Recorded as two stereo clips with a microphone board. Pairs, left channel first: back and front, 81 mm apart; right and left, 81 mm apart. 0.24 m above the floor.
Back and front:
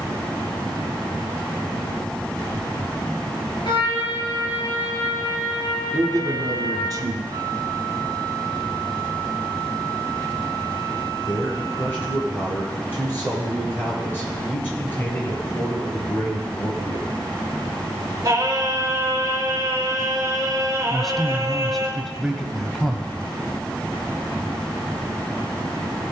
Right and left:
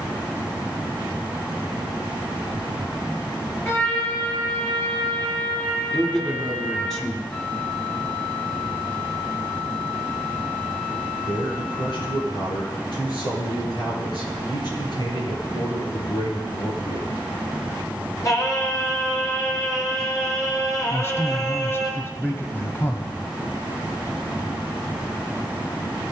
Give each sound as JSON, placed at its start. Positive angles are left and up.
{"t": 3.6, "sound": "a trumpet", "azimuth_deg": -160, "distance_m": 3.5}
{"t": 5.9, "sound": "a man speaking", "azimuth_deg": -5, "distance_m": 1.8}
{"t": 7.3, "sound": "a flute", "azimuth_deg": -10, "distance_m": 0.5}
{"t": 11.3, "sound": "a man speaking", "azimuth_deg": -115, "distance_m": 5.0}
{"t": 18.2, "sound": "singing", "azimuth_deg": -50, "distance_m": 3.5}
{"t": 20.9, "sound": "a man speaking", "azimuth_deg": -90, "distance_m": 1.0}